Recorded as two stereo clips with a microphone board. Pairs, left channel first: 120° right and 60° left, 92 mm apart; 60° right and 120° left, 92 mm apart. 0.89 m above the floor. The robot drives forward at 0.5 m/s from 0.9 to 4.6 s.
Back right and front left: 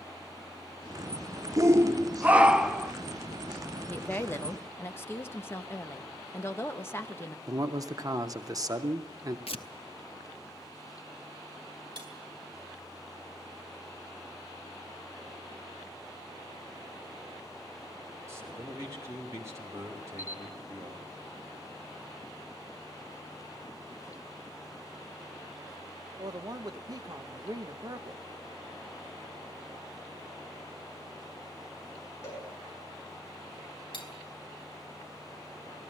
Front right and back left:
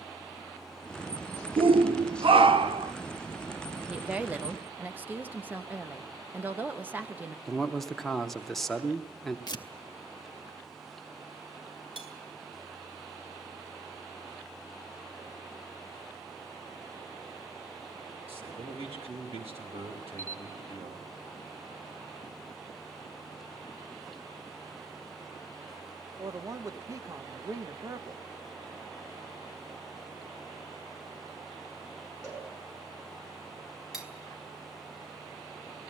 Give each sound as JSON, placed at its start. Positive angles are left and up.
{"t": 1.6, "sound": "a shout", "azimuth_deg": 115, "distance_m": 0.8}
{"t": 3.9, "sound": "a woman speaking", "azimuth_deg": -170, "distance_m": 0.8}
{"t": 7.5, "sound": "a man speaking", "azimuth_deg": 30, "distance_m": 1.0}
{"t": 9.5, "sound": "tearing paper", "azimuth_deg": -100, "distance_m": 0.8}
{"t": 11.9, "sound": "cutlery clinking", "azimuth_deg": 100, "distance_m": 4.5}
{"t": 18.3, "sound": "a man speaking", "azimuth_deg": 120, "distance_m": 4.0}
{"t": 20.2, "sound": "a camera shutter", "azimuth_deg": 180, "distance_m": 1.4}
{"t": 26.2, "sound": "a man speaking", "azimuth_deg": 85, "distance_m": 0.8}
{"t": 32.2, "sound": "a cowbell", "azimuth_deg": 180, "distance_m": 6.0}
{"t": 33.9, "sound": "cutlery clinking", "azimuth_deg": -155, "distance_m": 2.5}